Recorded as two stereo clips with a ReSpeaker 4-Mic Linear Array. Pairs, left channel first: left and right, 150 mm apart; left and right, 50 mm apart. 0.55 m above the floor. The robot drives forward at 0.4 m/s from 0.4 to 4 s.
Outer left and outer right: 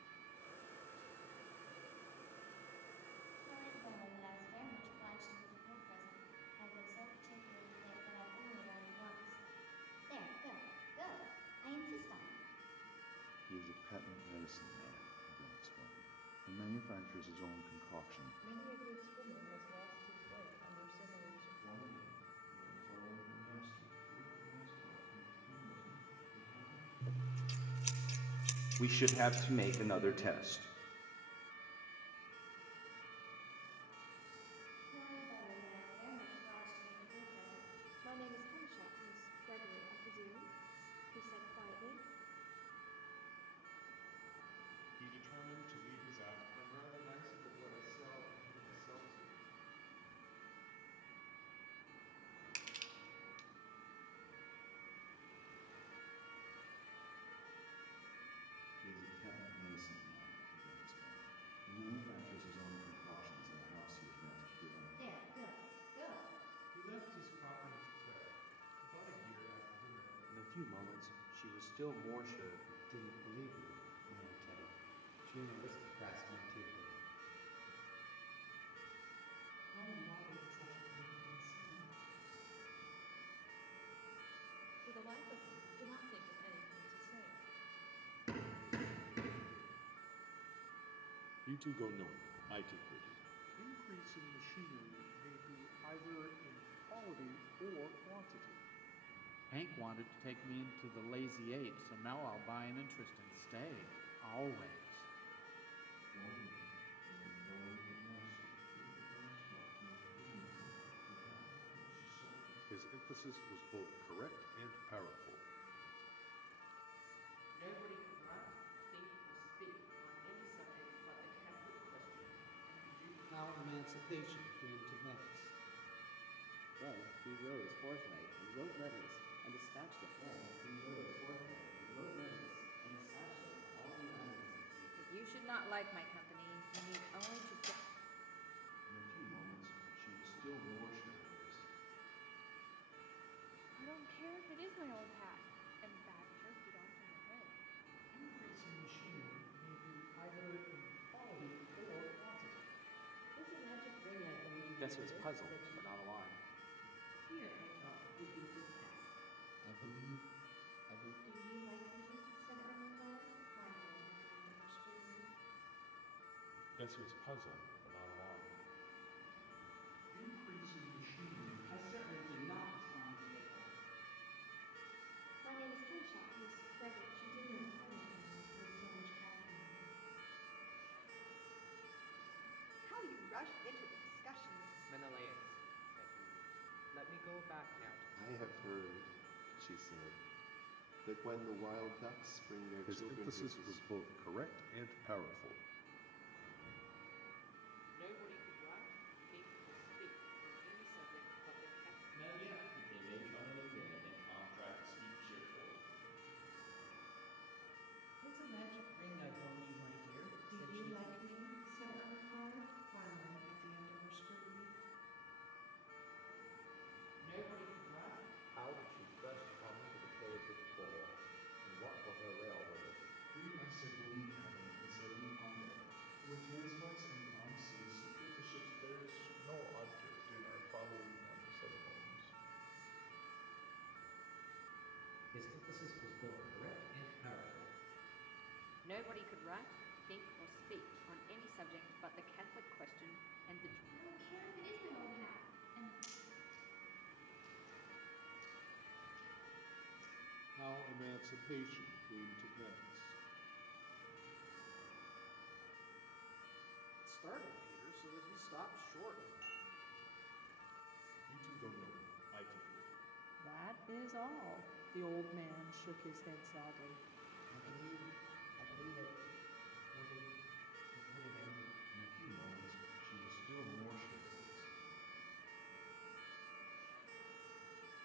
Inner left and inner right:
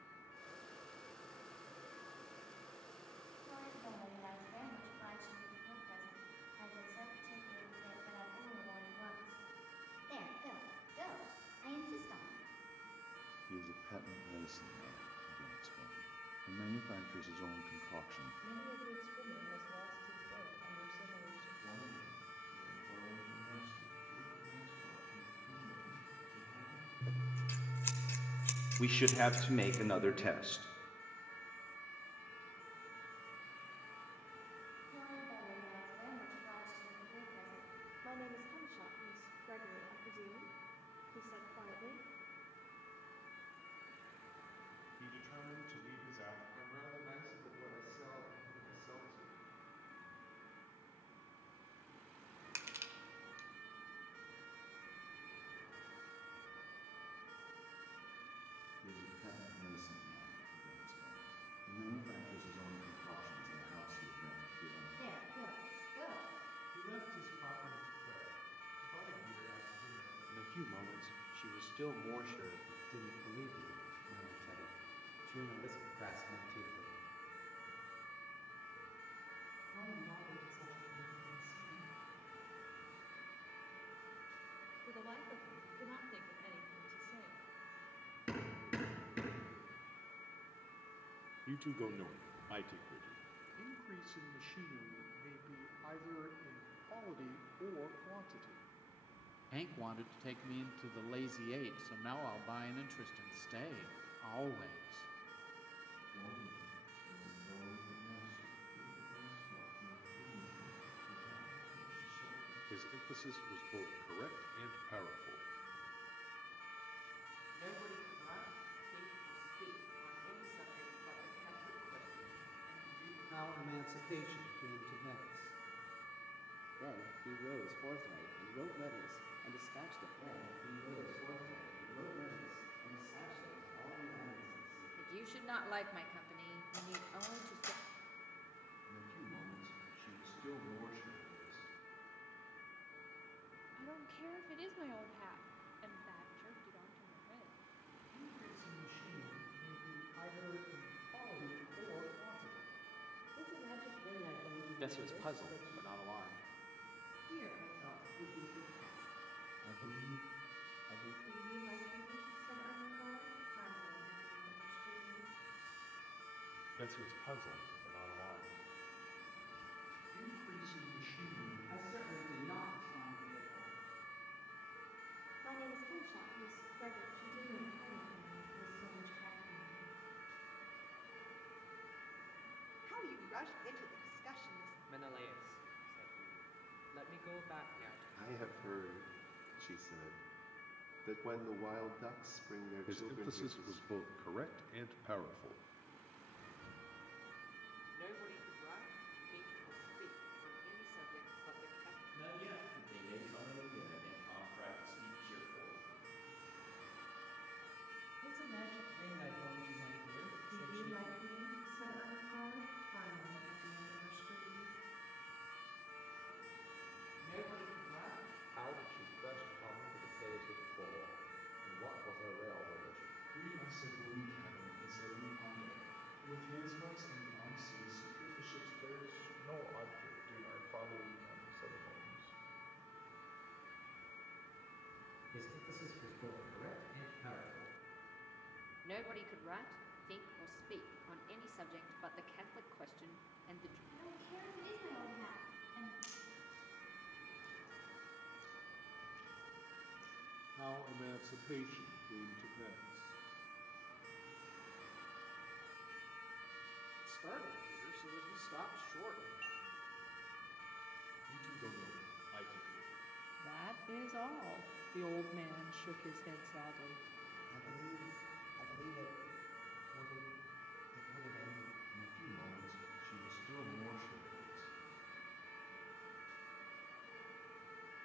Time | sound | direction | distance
3.5 | a woman speaking | 50° left (ahead or behind) | 4 m
10.1 | a woman speaking | 30° left (ahead or behind) | 2.5 m
13.5 | a man speaking | 5° left (ahead or behind) | 0.6 m
18.4 | a woman speaking | 10° right (ahead or behind) | 2.5 m
21.6 | a man speaking | 55° left (ahead or behind) | 9 m
27.0 | scissors | 50° left (ahead or behind) | 1.0 m
28.8 | a man speaking | 20° left (ahead or behind) | 0.9 m
34.9 | a woman speaking | 70° left (ahead or behind) | 3.5 m
38.0 | a woman speaking | 40° right (ahead or behind) | 1.2 m
45.0 | a man speaking | 60° left (ahead or behind) | 4 m
46.5 | a woman speaking | 30° left (ahead or behind) | 4.5 m
52.5 | crushing | 60° right (ahead or behind) | 0.7 m
58.8 | a man speaking | 60° left (ahead or behind) | 4.5 m
65.0 | a woman speaking | 70° left (ahead or behind) | 4.5 m
66.7 | a man speaking | 75° left (ahead or behind) | 5 m
70.3 | a man speaking | 20° right (ahead or behind) | 1.2 m
72.7 | a man speaking | 70° left (ahead or behind) | 4 m
79.7 | a woman speaking | 55° left (ahead or behind) | 6.5 m
84.9 | a woman speaking | 30° left (ahead or behind) | 1.7 m
88.3 | hammering | 20° left (ahead or behind) | 4.5 m
91.5 | a man speaking | 35° right (ahead or behind) | 0.7 m
93.6 | a man speaking | 20° right (ahead or behind) | 1.1 m
99.5 | a man speaking | 15° left (ahead or behind) | 0.7 m
106.1 | a man speaking | 45° left (ahead or behind) | 5.5 m
112.7 | a man speaking | 15° left (ahead or behind) | 0.9 m
117.5 | a woman speaking | 80° left | 5 m
123.3 | a man speaking | 45° left (ahead or behind) | 1.3 m
126.8 | a man speaking | 15° right (ahead or behind) | 0.9 m
130.2 | a man speaking | 15° left (ahead or behind) | 5.5 m
135.0 | a woman speaking | 15° right (ahead or behind) | 1.0 m
136.7 | cutlery clinking | 60° left (ahead or behind) | 1.4 m
138.9 | a man speaking | 40° left (ahead or behind) | 4 m
143.8 | a woman speaking | 10° right (ahead or behind) | 0.6 m
148.1 | a man speaking | 55° left (ahead or behind) | 3 m
153.4 | a woman speaking | 60° left (ahead or behind) | 1.9 m
154.8 | a man speaking | 20° right (ahead or behind) | 1.0 m
157.3 | a woman speaking | 85° left | 6.5 m
159.6 | a man speaking | 45° left (ahead or behind) | 2 m
161.2 | a woman speaking | 55° left (ahead or behind) | 6.5 m
166.8 | a man speaking | 50° left (ahead or behind) | 2 m
170.1 | a man speaking | 15° left (ahead or behind) | 5 m
171.7 | a woman speaking | 50° left (ahead or behind) | 5 m
175.4 | a woman speaking | 55° left (ahead or behind) | 1.6 m
177.1 | a woman speaking | 80° left | 8 m
182.9 | a woman speaking | 5° left (ahead or behind) | 1.4 m
184.9 | a man speaking | 10° right (ahead or behind) | 1.2 m
188.2 | a man speaking | 35° right (ahead or behind) | 0.9 m
192.9 | a man speaking | 20° right (ahead or behind) | 0.6 m
197.9 | a woman speaking | 55° left (ahead or behind) | 1.7 m
202.1 | a man speaking | 55° left (ahead or behind) | 6.5 m
208.2 | a woman speaking | 75° left (ahead or behind) | 3 m
210.5 | a woman speaking | 55° left (ahead or behind) | 5 m
217.2 | a woman speaking | 60° left (ahead or behind) | 4 m
218.5 | a man speaking | 20° left (ahead or behind) | 1.6 m
223.3 | a man speaking | 20° left (ahead or behind) | 9 m
228.8 | a man speaking | 40° right (ahead or behind) | 2 m
235.3 | a man speaking | 80° left | 7 m
238.8 | a woman speaking | 10° right (ahead or behind) | 1.0 m
243.9 | a woman speaking | 70° left (ahead or behind) | 4.5 m
246.0 | a pop | 55° left (ahead or behind) | 5.5 m
250.6 | a man speaking | 40° right (ahead or behind) | 0.9 m
257.0 | a man speaking | 15° left (ahead or behind) | 1.7 m
259.4 | dishes clattering | 30° left (ahead or behind) | 8.5 m
261.3 | a man speaking | 20° left (ahead or behind) | 2.5 m
263.4 | a woman speaking | 20° right (ahead or behind) | 0.8 m
267.5 | a man speaking | 65° left (ahead or behind) | 3.5 m
271.9 | a man speaking | 80° left | 4 m